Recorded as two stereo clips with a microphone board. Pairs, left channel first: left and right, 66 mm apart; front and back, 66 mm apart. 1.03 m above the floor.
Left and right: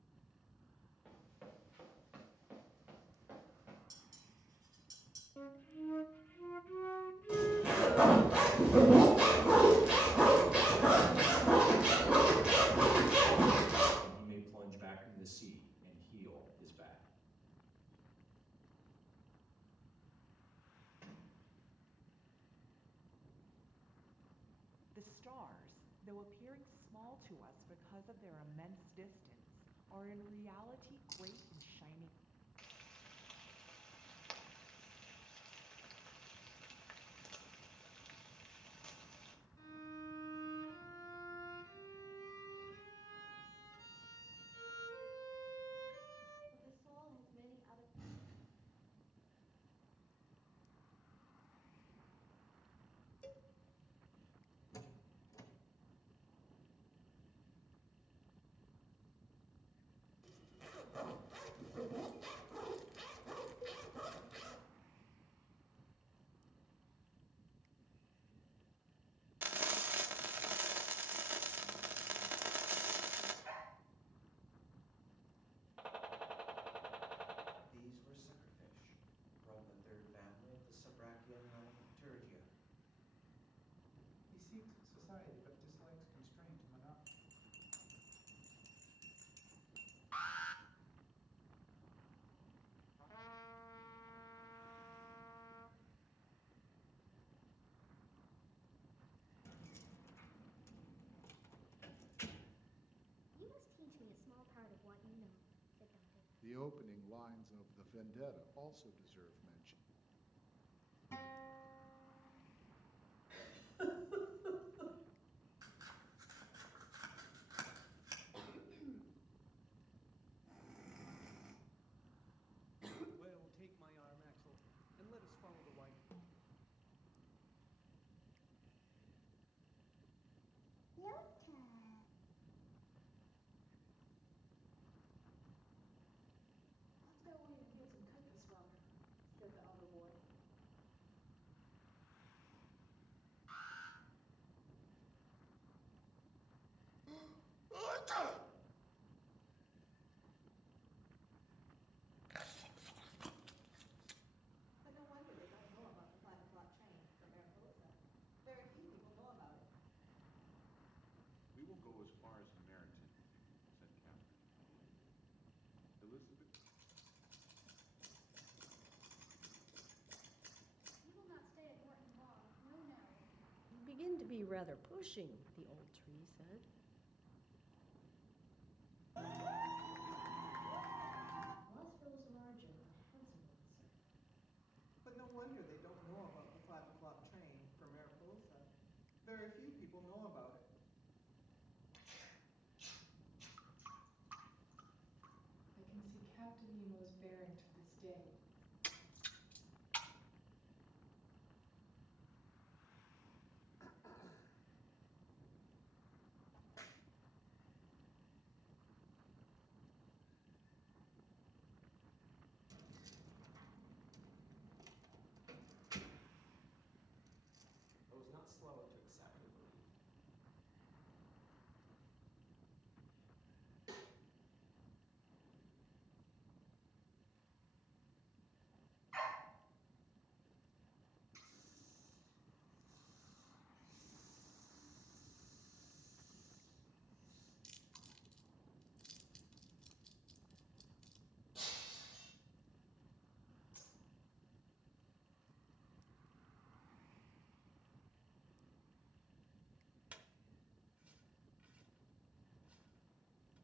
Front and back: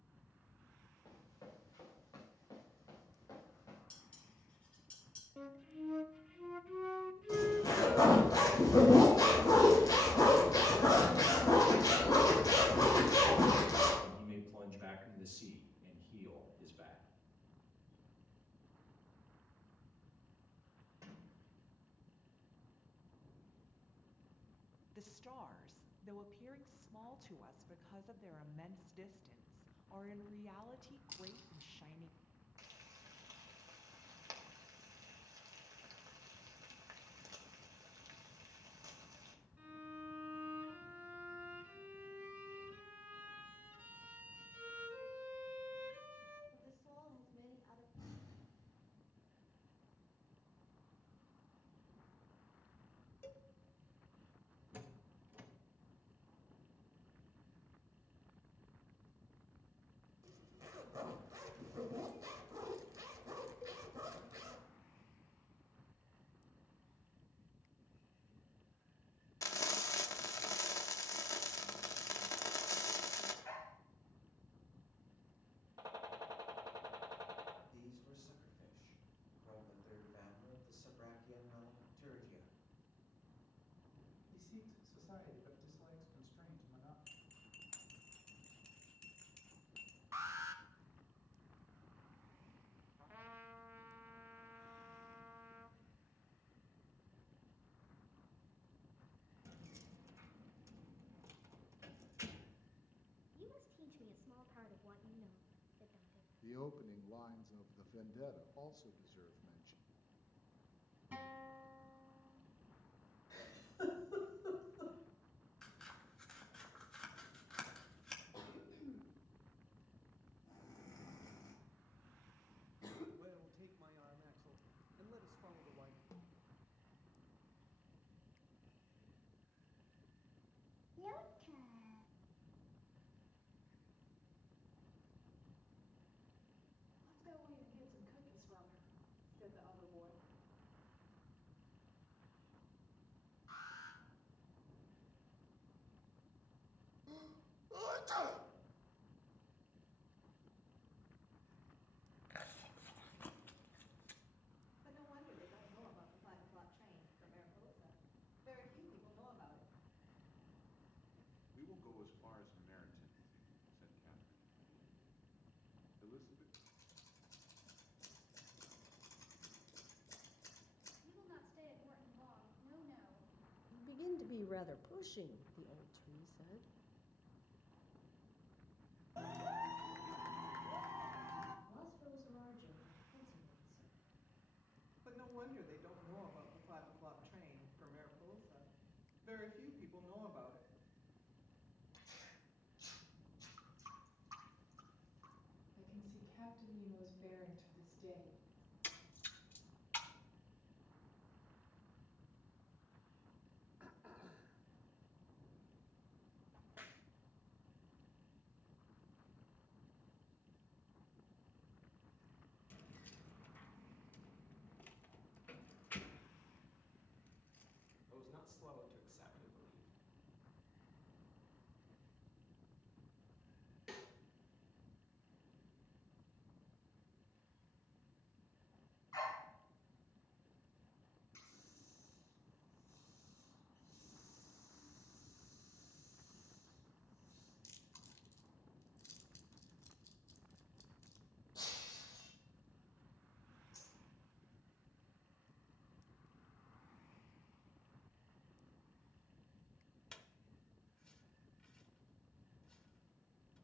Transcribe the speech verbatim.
And he may plunge back into the seat and heal his back. The stars, though appearing small to us because of their immense distance, are in reality great and shining. But the soul has many other. These were suckerfish from the third family of the Sabrachian realm of Turgia. He seeks society but dislikes constraint and monotony. You must teach me a small part of what you know, said Duncan. The opening lines of the Vendetta also deserve mention. Well, take my arm, Axel, and let us follow the winding. Your turn. Let's go away and get some cookies from her, said the other boy. But no wonder they don't know about the five o'clock train for Mariposa. Very few people know about it. We will go as far as Meriton, said Catherine, I believe. Elizabeth? You will not stay at Morton long. No, no. You begin to be rather pushing, the old tree said. Rossville is larger, more handsome than the circle. But no wonder they don't know about the five o'clock train for Mariposa. Very few people know about it. I can see Captain Nemo's bearing to this day. I was not slow to accept their belief.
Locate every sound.
1.1 s running footsteps: straight ahead, 3.5 m; by 3.8 s 35° right, 4.5 m
3.9 s dishes clattering: 70° right, 2.5 m
5.4 s a flute: 110° left, 0.6 m
7.3 s a zipper: 15° right, 4.5 m
14.0 s a man speaking: 120° right, 3 m
21.0 s a sliding door: 145° right, 2 m
24.9 s a woman speaking: 95° right, 0.7 m
31.1 s a crack: 120° left, 1.6 m
32.6 s frying: 170° left, 1.2 m
39.6 s a violin: 115° left, 3 m
46.5 s a woman speaking: 25° right, 3.5 m
47.9 s an explosion: straight ahead, 6.5 m
53.2 s a cowbell: 25° left, 0.8 m
54.7 s a door slam: 120° left, 1.1 m
60.2 s a zipper: 175° right, 1.2 m
63.6 s a cowbell: 65° left, 0.8 m
69.4 s frying: 30° right, 0.8 m
73.4 s a dog barking: 40° right, 1.6 m
75.8 s a gunshot: 160° right, 1.0 m
77.7 s a man speaking: 5° left, 5 m
84.3 s a man speaking: 5° left, 5.5 m
87.1 s cutlery clinking: 75° right, 1.1 m
90.1 s an alarm: 155° left, 1.0 m
93.0 s a trumpet: 120° left, 0.7 m
99.5 s keys jangling: 140° left, 0.7 m
103.3 s a woman speaking: 130° right, 1.1 m
106.4 s a man speaking: 5° right, 0.6 m
111.1 s a guitar: 125° left, 1.3 m
113.3 s a giggle: 20° right, 4 m
115.6 s scissors: 80° right, 1.9 m
118.3 s a cough: 10° right, 1.7 m
123.2 s a man speaking: 175° left, 1.0 m
126.1 s a snare drum: 35° left, 0.6 m
131.0 s a child speaking: 105° left, 0.5 m
137.1 s a woman speaking: 115° right, 3.5 m
143.5 s an alarm: 10° left, 5 m
147.1 s a sneeze: 170° right, 0.9 m
152.3 s chewing: 10° right, 0.6 m
154.8 s a woman speaking: 60° right, 3 m
161.6 s a man speaking: 35° left, 1.8 m
166.5 s scissors: 30° right, 1.7 m
171.0 s a woman speaking: 135° right, 3 m
173.7 s a woman speaking: 15° right, 0.6 m
179.2 s a clap: 135° right, 1.1 m
181.7 s a woman speaking: 30° right, 6 m
185.1 s a woman speaking: 125° left, 2.5 m
191.9 s tearing paper: 5° right, 5 m
193.6 s a running tap: 150° right, 3 m
195.8 s a woman speaking: 5° left, 5 m
198.6 s a splash: 35° left, 0.8 m
203.8 s throat clearing: 115° left, 0.8 m
206.5 s a crack: 120° left, 0.9 m
212.7 s keys jangling: 65° right, 0.7 m
218.1 s a man speaking: 85° right, 3.5 m
223.9 s a snare drum: 95° right, 3.5 m
229.1 s a dog barking: 5° left, 4 m
231.3 s a running tap: 45° right, 6.5 m
237.6 s chewing: 15° left, 1.0 m
241.6 s breaking glass: 5° right, 6 m
243.7 s a dropped coin: 25° right, 4 m
250.1 s a squeak: 55° right, 0.7 m